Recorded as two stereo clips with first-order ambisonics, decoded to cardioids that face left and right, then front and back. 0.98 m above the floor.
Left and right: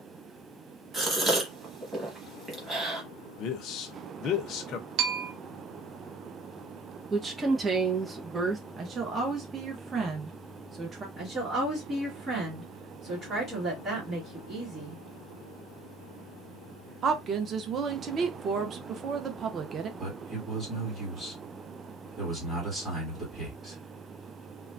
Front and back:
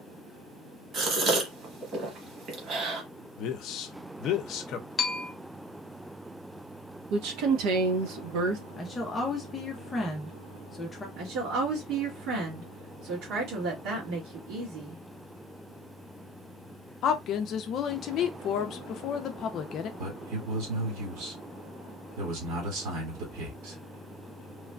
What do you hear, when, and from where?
0.9 s a gasp: 160° right, 0.9 m
3.4 s a man speaking: 45° left, 0.6 m
5.0 s a bell: 65° right, 0.5 m
7.1 s a woman speaking: 165° right, 0.8 m
8.8 s a woman speaking: 65° right, 0.6 m
11.2 s a woman speaking: 155° right, 1.7 m
17.0 s a woman speaking: 40° right, 0.5 m
20.0 s a man speaking: 175° right, 2 m